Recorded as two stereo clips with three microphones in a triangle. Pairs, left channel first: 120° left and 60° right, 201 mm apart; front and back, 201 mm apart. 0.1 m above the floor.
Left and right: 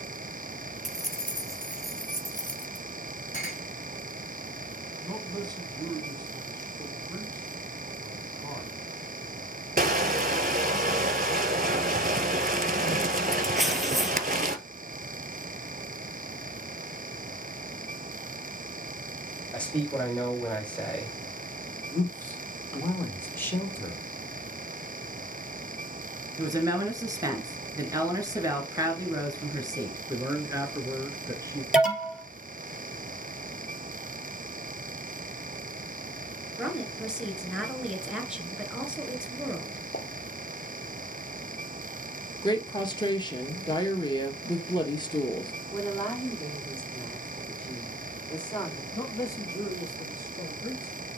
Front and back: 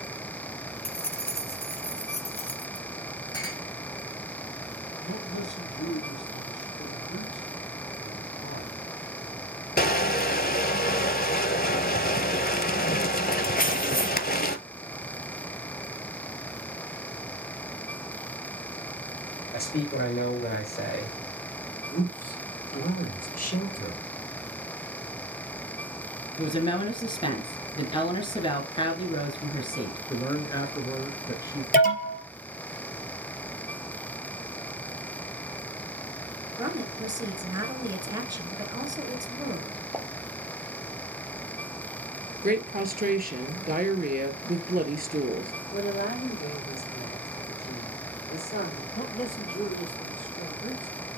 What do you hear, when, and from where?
0.8 s keys jangling: 20° right, 1.3 m; by 2.9 s 65° left, 1.5 m
3.3 s a clink: 70° left, 3 m
5.0 s a man speaking: 10° left, 3.5 m
9.8 s crushing: 25° right, 0.8 m
13.6 s tearing paper: 30° left, 1.5 m
19.5 s a man speaking: 35° left, 5 m
21.9 s a man speaking: 40° left, 4 m
26.4 s a woman speaking: 15° right, 1.7 m
30.1 s a man speaking: 25° right, 1.2 m
31.7 s an alarm: 25° left, 3 m
36.6 s a woman speaking: 140° right, 1.5 m
39.9 s a pop: 100° left, 1.0 m
42.4 s a woman speaking: straight behind, 1.5 m
45.7 s a woman speaking: 40° left, 5 m
48.9 s a man speaking: 45° left, 3.5 m